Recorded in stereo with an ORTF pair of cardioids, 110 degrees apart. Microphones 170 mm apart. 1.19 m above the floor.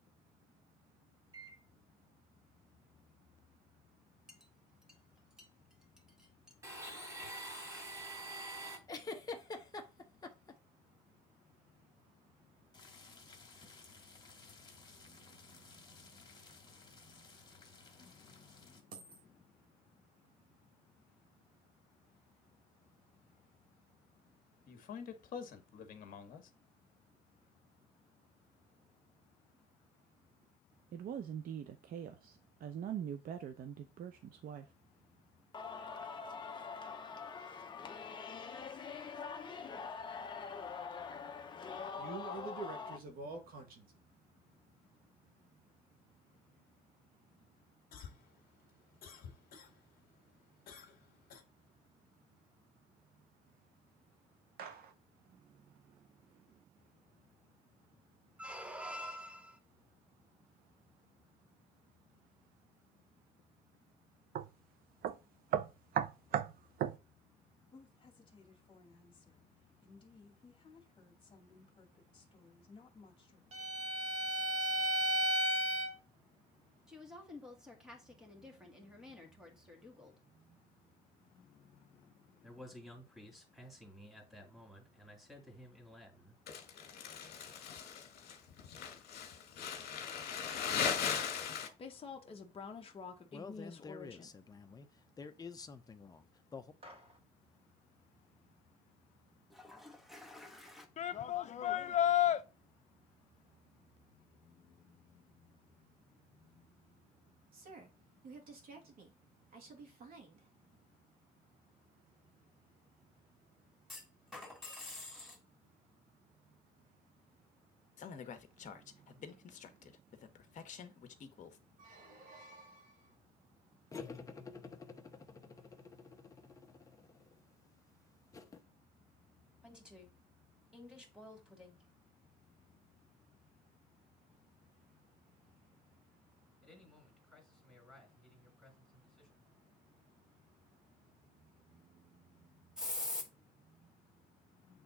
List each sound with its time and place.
1.3 s a microwave: 25° right, 0.9 m
4.3 s a clink: 5° right, 1.6 m
6.6 s a blender: 15° right, 2.5 m
8.9 s a giggle: 20° left, 1.0 m
12.7 s boiling: 25° left, 2 m
18.9 s a dropped coin: 60° right, 1.5 m
24.7 s a man speaking: 55° left, 1.5 m
30.9 s a woman speaking: 55° right, 0.7 m
35.5 s singing: 25° left, 0.9 m
42.0 s a man speaking: 65° right, 2 m
47.9 s a cough: 60° left, 1.7 m
54.6 s a gunshot: 65° right, 1.0 m
58.4 s a squeak: 10° right, 0.7 m
64.3 s knocking: 60° right, 0.6 m
67.7 s a woman speaking: 25° left, 2 m
73.5 s a violin: 45° right, 1.2 m
76.9 s a woman speaking: 5° right, 2 m
82.4 s a man speaking: straight ahead, 3 m
86.5 s crumpling: 65° left, 1.9 m
91.8 s a woman speaking: 35° left, 1.1 m
93.3 s a man speaking: 20° left, 0.8 m
96.8 s a gunshot: 35° right, 2 m
99.5 s a toilet flushing: straight ahead, 1.1 m
101.0 s a shout: 45° left, 0.8 m
107.5 s a woman speaking: 60° right, 2.5 m
113.9 s a clunk: straight ahead, 3 m
118.0 s a man speaking: 50° left, 1.4 m
121.8 s a squeak: 60° right, 2.5 m
123.9 s cutlery clinking: 20° left, 0.8 m
129.6 s a woman speaking: 5° right, 3 m
136.6 s a man speaking: straight ahead, 3 m
142.8 s a hiss: 5° right, 2.0 m